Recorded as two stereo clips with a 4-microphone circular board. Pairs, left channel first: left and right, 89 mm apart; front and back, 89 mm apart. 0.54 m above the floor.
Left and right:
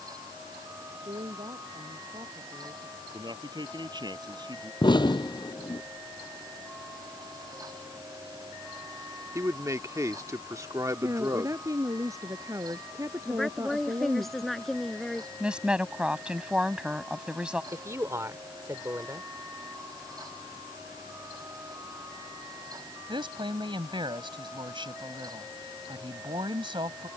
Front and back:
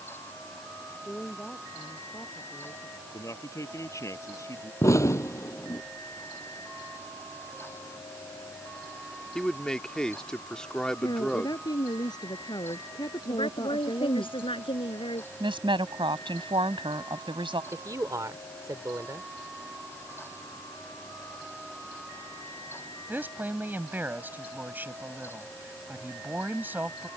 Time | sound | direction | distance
1.0 | a woman speaking | 75° right | ?
3.1 | a man speaking | 55° right | ?
4.8 | an explosion | 55° left | ?
9.3 | a man speaking | 75° right | ?
11.0 | a woman speaking | 40° right | ?
13.2 | a woman speaking | straight ahead | ?
15.4 | a woman speaking | 170° right | ?
17.7 | a man speaking | 140° right | ?
23.1 | a woman speaking | 115° right | ?